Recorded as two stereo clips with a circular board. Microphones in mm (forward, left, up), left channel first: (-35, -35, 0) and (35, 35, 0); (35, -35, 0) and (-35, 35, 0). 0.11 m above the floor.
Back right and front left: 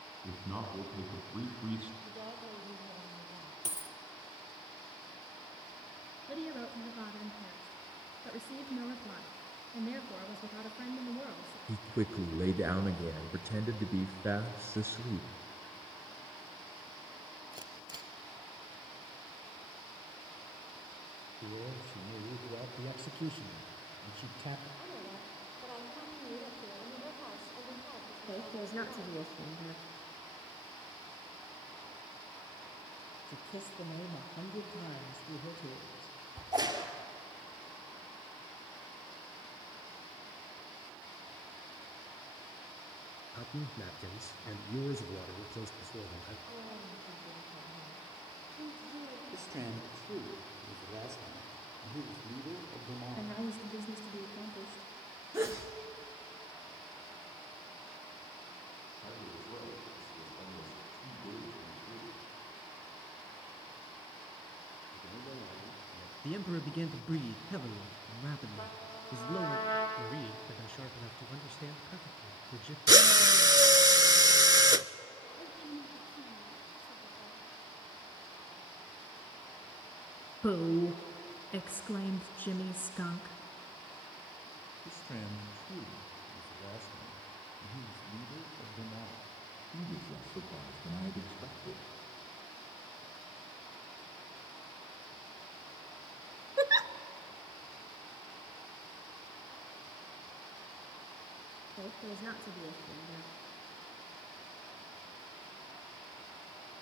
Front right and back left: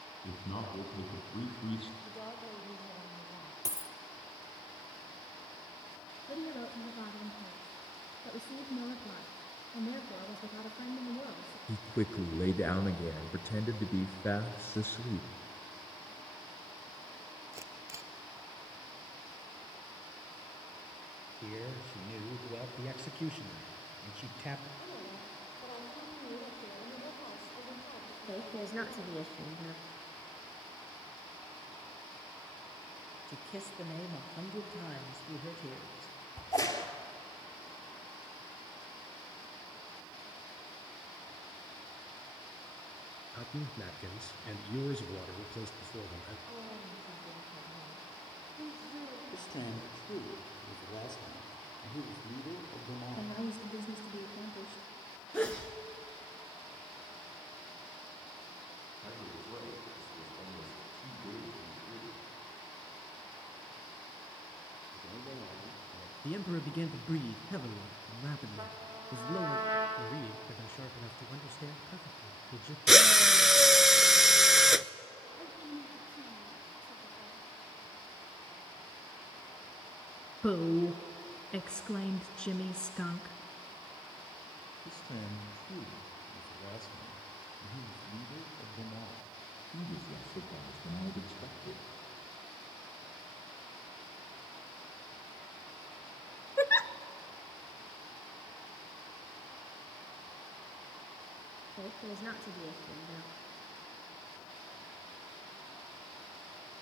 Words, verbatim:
If not, we'll take a brief recess. The dog will leave it on the wall. Lydia wrote from her father in Paris, but received no reply, and therefore was without a friend in the world. He quickly lay down again and pretended to be fast asleep. Here she knew dwelt the executioner, and she tapped. Faith is not to be ashamed of. To kiss the name a hundred times through her tears. Cotton napkins and ewers of water were placed before them. And the strand too was the last one, and he was leader of them all. And now he's the business to be accomplished. The Emperor began to breathe heavily and rapidly. His lower Marie had been sharp enough to understand perfectly the Egyptian. Boo! Exclaimed Jimmy Skunk. This strand, too, was the last one, and he was leader of them all. He was less surprised than I had expected. Faith is not to be ashamed of.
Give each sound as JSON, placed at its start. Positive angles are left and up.
{"t": 0.2, "sound": "a man speaking", "azimuth_deg": -35, "distance_m": 3.5}
{"t": 2.0, "sound": "a woman speaking", "azimuth_deg": 15, "distance_m": 2.5}
{"t": 3.6, "sound": "a dropped coin", "azimuth_deg": 85, "distance_m": 1.3}
{"t": 6.3, "sound": "a woman speaking", "azimuth_deg": -45, "distance_m": 1.7}
{"t": 11.7, "sound": "a man speaking", "azimuth_deg": 0, "distance_m": 1.2}
{"t": 17.5, "sound": "a camera shutter", "azimuth_deg": 80, "distance_m": 1.2}
{"t": 21.4, "sound": "a man speaking", "azimuth_deg": 55, "distance_m": 2.5}
{"t": 24.8, "sound": "a woman speaking", "azimuth_deg": -50, "distance_m": 4.0}
{"t": 28.3, "sound": "a woman speaking", "azimuth_deg": -135, "distance_m": 1.7}
{"t": 33.3, "sound": "a man speaking", "azimuth_deg": -130, "distance_m": 2.0}
{"t": 36.4, "sound": "a crack", "azimuth_deg": 5, "distance_m": 2.5}
{"t": 43.3, "sound": "a man speaking", "azimuth_deg": -120, "distance_m": 1.2}
{"t": 46.5, "sound": "a woman speaking", "azimuth_deg": 85, "distance_m": 3.5}
{"t": 49.3, "sound": "a man speaking", "azimuth_deg": -10, "distance_m": 2.5}
{"t": 53.2, "sound": "a woman speaking", "azimuth_deg": -75, "distance_m": 2.5}
{"t": 55.3, "sound": "a sneeze", "azimuth_deg": 20, "distance_m": 1.7}
{"t": 59.0, "sound": "a man speaking", "azimuth_deg": -155, "distance_m": 7.5}
{"t": 64.9, "sound": "a man speaking", "azimuth_deg": -125, "distance_m": 3.5}
{"t": 66.2, "sound": "a man speaking", "azimuth_deg": -80, "distance_m": 1.1}
{"t": 68.6, "sound": "a trumpet", "azimuth_deg": -175, "distance_m": 5.0}
{"t": 70.0, "sound": "a man speaking", "azimuth_deg": -70, "distance_m": 1.3}
{"t": 72.9, "sound": "a drill", "azimuth_deg": 50, "distance_m": 0.5}
{"t": 75.4, "sound": "a woman speaking", "azimuth_deg": -150, "distance_m": 3.0}
{"t": 80.4, "sound": "a woman speaking", "azimuth_deg": -110, "distance_m": 1.1}
{"t": 84.8, "sound": "a man speaking", "azimuth_deg": -75, "distance_m": 2.5}
{"t": 89.7, "sound": "a man speaking", "azimuth_deg": -65, "distance_m": 3.5}
{"t": 96.6, "sound": "a giggle", "azimuth_deg": 10, "distance_m": 0.5}
{"t": 101.8, "sound": "a woman speaking", "azimuth_deg": 65, "distance_m": 1.7}